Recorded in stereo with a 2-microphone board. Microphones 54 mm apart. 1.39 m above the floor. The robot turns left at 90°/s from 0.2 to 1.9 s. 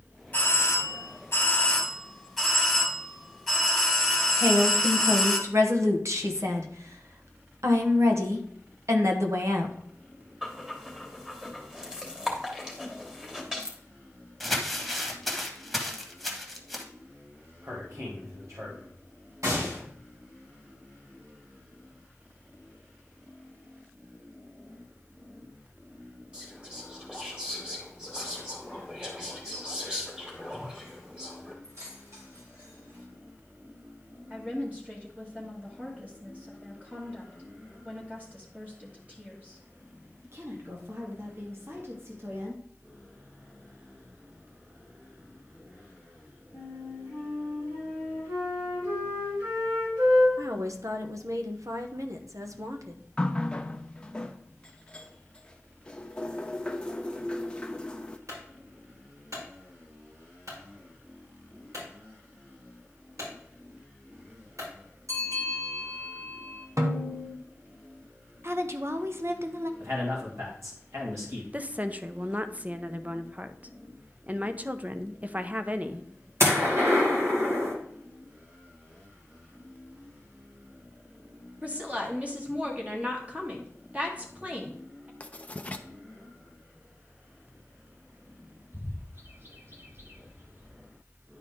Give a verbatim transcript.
Pale, composed, resolute, she said, "I am ready," and led the way out. Carter King to the chart. I remonstrated with them on the heartlessness of their conduct when Augustus burst into tears. You cannot go far without being cited, citoyen. I always thought it was made in five minutes, as wanted. Haven't you always lived in the land? I've had enough of bats and mosquitoes. This century will not see another Bonaparte. And my children, if I have any, Priscilla and Missus Morgan are not coming. That's plain.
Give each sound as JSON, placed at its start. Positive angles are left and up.
{"t": 0.3, "sound": "a doorbell", "azimuth_deg": 140, "distance_m": 2.0}
{"t": 4.4, "sound": "a woman speaking", "side_deg": -65, "distance_m": 1.3}
{"t": 10.4, "sound": "breathing", "side_deg": -15, "distance_m": 2.5}
{"t": 14.4, "sound": "crumpling", "side_deg": 0, "distance_m": 1.4}
{"t": 17.6, "sound": "a man speaking", "side_deg": -75, "distance_m": 2.0}
{"t": 19.4, "sound": "a gunshot", "side_deg": -75, "distance_m": 3.5}
{"t": 26.3, "sound": "whispering", "side_deg": -15, "distance_m": 2.5}
{"t": 31.6, "sound": "keys jangling", "side_deg": -70, "distance_m": 3.5}
{"t": 34.3, "sound": "a woman speaking", "side_deg": -25, "distance_m": 2.0}
{"t": 40.2, "sound": "a woman speaking", "side_deg": -55, "distance_m": 1.8}
{"t": 46.5, "sound": "a flute", "side_deg": -80, "distance_m": 4.0}
{"t": 50.4, "sound": "a woman speaking", "side_deg": -85, "distance_m": 0.8}
{"t": 53.2, "sound": "a running tap", "side_deg": 20, "distance_m": 0.6}
{"t": 58.3, "sound": "a clunk", "side_deg": -85, "distance_m": 5.0}
{"t": 65.1, "sound": "a bell", "side_deg": -75, "distance_m": 4.0}
{"t": 66.8, "sound": "a snare drum", "side_deg": -70, "distance_m": 1.0}
{"t": 68.4, "sound": "a woman speaking", "side_deg": -50, "distance_m": 0.7}
{"t": 69.8, "sound": "a man speaking", "side_deg": -65, "distance_m": 1.8}
{"t": 71.5, "sound": "a woman speaking", "side_deg": -30, "distance_m": 0.6}
{"t": 76.4, "sound": "a gunshot", "side_deg": -55, "distance_m": 2.0}
{"t": 81.6, "sound": "a woman speaking", "side_deg": -25, "distance_m": 1.7}
{"t": 85.2, "sound": "writing", "side_deg": 25, "distance_m": 0.6}
{"t": 88.7, "sound": "a bird", "side_deg": -45, "distance_m": 1.1}